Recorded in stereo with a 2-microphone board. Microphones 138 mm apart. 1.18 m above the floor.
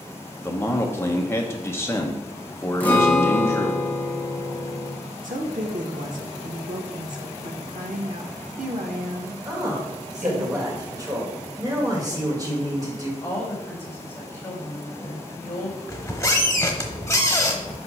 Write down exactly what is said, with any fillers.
The monoplane had to descend, for it was in danger. So big it was, he broke himself crying out, "Here I am." Oh, said the lad patrol. Now I see what you need to do. All the princesses have killed them. The old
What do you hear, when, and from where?
0.4 s a man speaking: 20° left (ahead or behind), 1.0 m
2.8 s a guitar: 10° left (ahead or behind), 1.1 m
5.2 s a woman speaking: 75° right (ahead or behind), 1.0 m
9.4 s a man speaking: 30° right (ahead or behind), 1.7 m
13.2 s a woman speaking: 15° left (ahead or behind), 2 m
15.9 s a squeak: 20° left (ahead or behind), 1.0 m